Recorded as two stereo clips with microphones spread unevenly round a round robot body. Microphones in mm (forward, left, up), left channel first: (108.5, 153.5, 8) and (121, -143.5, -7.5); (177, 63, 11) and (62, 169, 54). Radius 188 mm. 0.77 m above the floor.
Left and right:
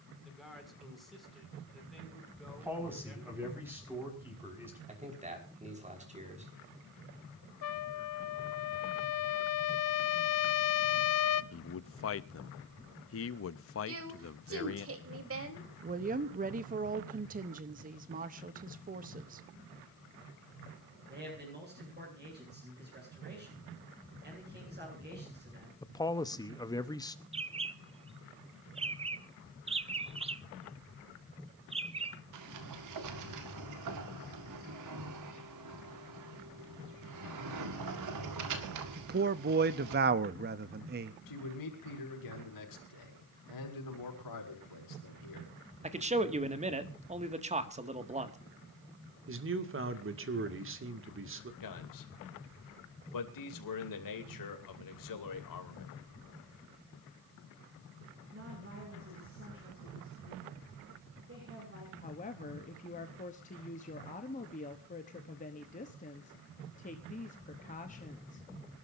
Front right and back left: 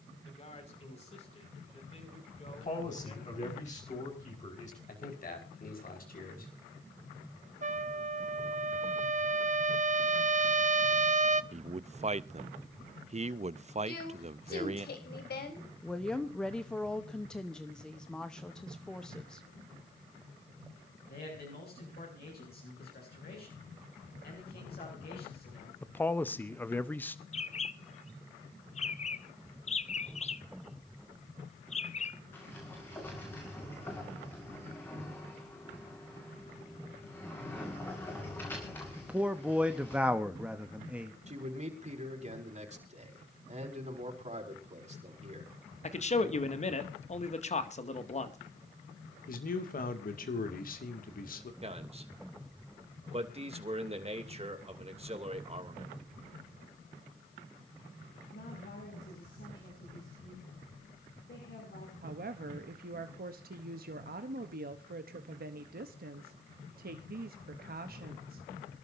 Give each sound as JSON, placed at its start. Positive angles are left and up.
{"t": 0.2, "sound": "a man speaking", "azimuth_deg": 5, "distance_m": 6.5}
{"t": 2.5, "sound": "a man speaking", "azimuth_deg": -5, "distance_m": 5.5}
{"t": 4.9, "sound": "a man speaking", "azimuth_deg": -20, "distance_m": 5.5}
{"t": 7.6, "sound": "a trumpet", "azimuth_deg": 85, "distance_m": 0.9}
{"t": 11.5, "sound": "a man speaking", "azimuth_deg": 85, "distance_m": 0.7}
{"t": 13.9, "sound": "a woman speaking", "azimuth_deg": -45, "distance_m": 3.5}
{"t": 15.8, "sound": "a woman speaking", "azimuth_deg": -90, "distance_m": 0.8}
{"t": 21.1, "sound": "a man speaking", "azimuth_deg": -30, "distance_m": 9.0}
{"t": 25.8, "sound": "a man speaking", "azimuth_deg": 15, "distance_m": 0.9}
{"t": 27.3, "sound": "a bird", "azimuth_deg": -20, "distance_m": 0.9}
{"t": 32.3, "sound": "a sliding door", "azimuth_deg": -120, "distance_m": 1.7}
{"t": 39.0, "sound": "a man speaking", "azimuth_deg": -125, "distance_m": 0.6}
{"t": 41.3, "sound": "a man speaking", "azimuth_deg": 90, "distance_m": 5.5}
{"t": 45.8, "sound": "a man speaking", "azimuth_deg": -25, "distance_m": 1.9}
{"t": 49.3, "sound": "a man speaking", "azimuth_deg": -45, "distance_m": 2.0}
{"t": 51.6, "sound": "a man speaking", "azimuth_deg": 85, "distance_m": 3.0}
{"t": 58.3, "sound": "a woman speaking", "azimuth_deg": -40, "distance_m": 7.5}
{"t": 62.0, "sound": "a woman speaking", "azimuth_deg": 155, "distance_m": 0.9}